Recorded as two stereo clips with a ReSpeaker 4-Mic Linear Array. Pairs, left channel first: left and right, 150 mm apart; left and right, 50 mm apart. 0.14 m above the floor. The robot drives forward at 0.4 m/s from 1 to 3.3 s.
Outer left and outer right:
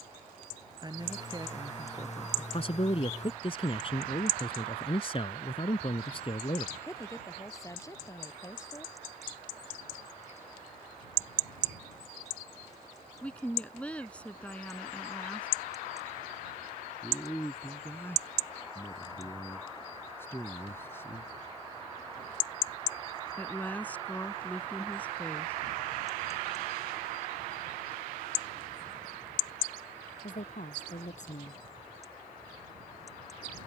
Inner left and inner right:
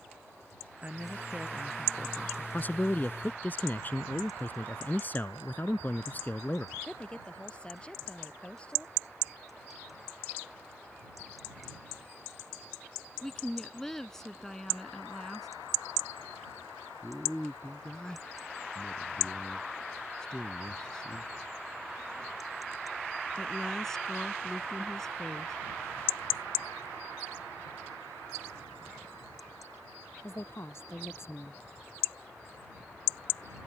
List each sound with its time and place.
0.8 s a man speaking: 30° right (ahead or behind); by 2.4 s 25° right (ahead or behind)
2.5 s a man speaking: 40° left (ahead or behind)
6.8 s a woman speaking: 20° left (ahead or behind)
13.2 s a woman speaking: 10° left (ahead or behind)
17.0 s a man speaking: 15° left (ahead or behind)
23.4 s a woman speaking: 10° left (ahead or behind)
30.2 s a woman speaking: 55° left (ahead or behind)